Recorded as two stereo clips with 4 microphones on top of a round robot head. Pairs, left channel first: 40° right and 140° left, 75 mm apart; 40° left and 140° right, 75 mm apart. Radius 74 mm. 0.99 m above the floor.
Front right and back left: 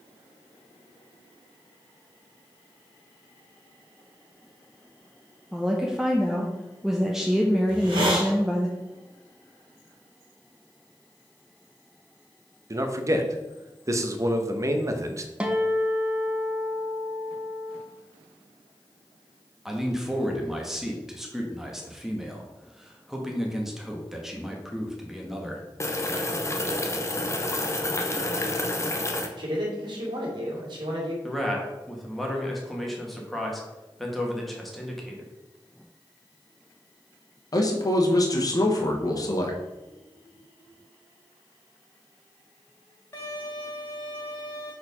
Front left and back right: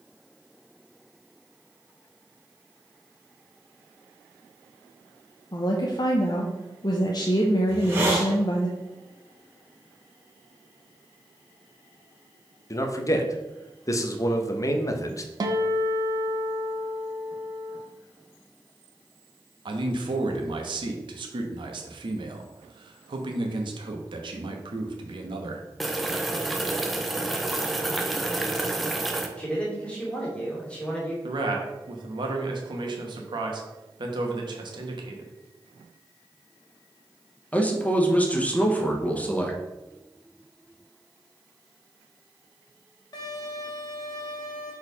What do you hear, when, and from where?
5.5 s a woman speaking: 55° left, 0.7 m
7.7 s a hiss: 160° left, 1.7 m
12.7 s a man speaking: 90° left, 0.8 m
15.4 s a guitar: 150° right, 0.9 m
19.6 s a man speaking: 135° right, 1.2 m
25.8 s boiling: 50° right, 1.0 m
29.4 s a man speaking: 115° left, 2 m
31.2 s a man speaking: 130° right, 1.5 m
37.5 s a man speaking: 25° right, 1.3 m
43.1 s a violin: 5° left, 2 m